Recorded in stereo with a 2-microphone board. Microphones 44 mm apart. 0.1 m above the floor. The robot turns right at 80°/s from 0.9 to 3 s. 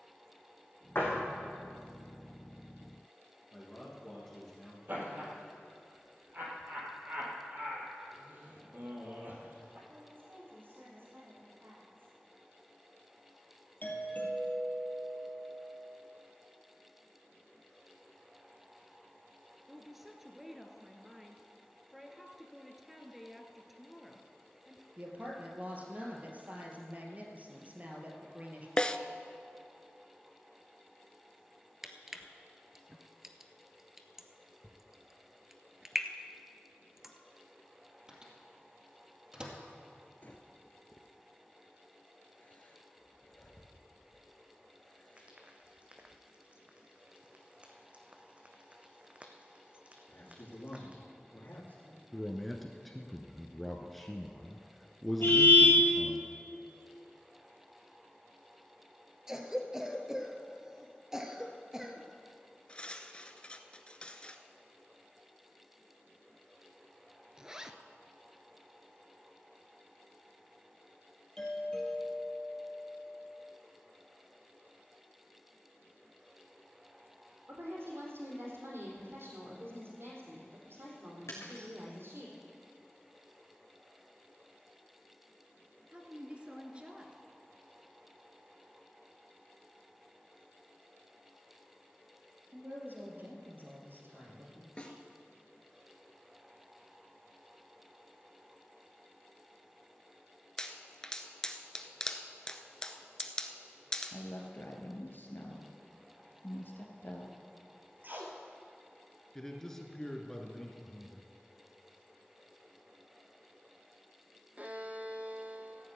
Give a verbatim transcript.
I love watching him. uh. Let's take these service benefit cards. It will be such a weight off my mind, for I have to go to town day after tomorrow. And the apartment lost none of its size and magnificence now that the greenish... Alone. Perhaps the romantic temperament of Robert Schumann was mentioned Or perhaps he wants to invest money in professional or business advancement at the precise moment when Susie Eye is cheap. How can you be so unjust? And where was old Jenkins all this time? I love driving in the snow. Except though. It had disappeared by the nineteen hundreds.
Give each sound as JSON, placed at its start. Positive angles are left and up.
{"t": 0.9, "sound": "a door slam", "side_deg": 55, "distance_m": 4.0}
{"t": 3.5, "sound": "a man speaking", "side_deg": 10, "distance_m": 4.0}
{"t": 4.9, "sound": "laughter", "side_deg": -45, "distance_m": 4.0}
{"t": 9.9, "sound": "a woman speaking", "side_deg": -50, "distance_m": 5.0}
{"t": 13.8, "sound": "a doorbell", "side_deg": 40, "distance_m": 3.5}
{"t": 19.7, "sound": "a woman speaking", "side_deg": -5, "distance_m": 1.5}
{"t": 25.0, "sound": "a woman speaking", "side_deg": -35, "distance_m": 2.5}
{"t": 28.8, "sound": "a snare drum", "side_deg": 20, "distance_m": 0.6}
{"t": 31.8, "sound": "crushing", "side_deg": -10, "distance_m": 1.0}
{"t": 38.1, "sound": "a microwave", "side_deg": -15, "distance_m": 2.5}
{"t": 40.2, "sound": "breathing", "side_deg": 35, "distance_m": 1.2}
{"t": 45.2, "sound": "frying", "side_deg": -25, "distance_m": 1.3}
{"t": 50.1, "sound": "a man speaking", "side_deg": 50, "distance_m": 4.0}
{"t": 52.1, "sound": "a man speaking", "side_deg": 0, "distance_m": 1.1}
{"t": 55.2, "sound": "a car horn", "side_deg": 60, "distance_m": 3.5}
{"t": 59.3, "sound": "a cough", "side_deg": -10, "distance_m": 1.6}
{"t": 62.7, "sound": "cutlery clinking", "side_deg": 25, "distance_m": 0.7}
{"t": 67.4, "sound": "a zipper", "side_deg": -15, "distance_m": 0.7}
{"t": 71.4, "sound": "a doorbell", "side_deg": 15, "distance_m": 3.5}
{"t": 77.5, "sound": "a woman speaking", "side_deg": -60, "distance_m": 4.0}
{"t": 81.3, "sound": "breaking glass", "side_deg": 80, "distance_m": 3.0}
{"t": 85.9, "sound": "a woman speaking", "side_deg": -25, "distance_m": 1.4}
{"t": 92.5, "sound": "a woman speaking", "side_deg": -50, "distance_m": 2.5}
{"t": 94.8, "sound": "a snare drum", "side_deg": 25, "distance_m": 1.7}
{"t": 100.6, "sound": "a pop", "side_deg": 15, "distance_m": 1.0}
{"t": 104.1, "sound": "a woman speaking", "side_deg": 45, "distance_m": 1.9}
{"t": 108.0, "sound": "tape being pulled", "side_deg": -45, "distance_m": 2.0}
{"t": 109.3, "sound": "a man speaking", "side_deg": 10, "distance_m": 1.5}
{"t": 114.6, "sound": "a violin", "side_deg": -35, "distance_m": 0.7}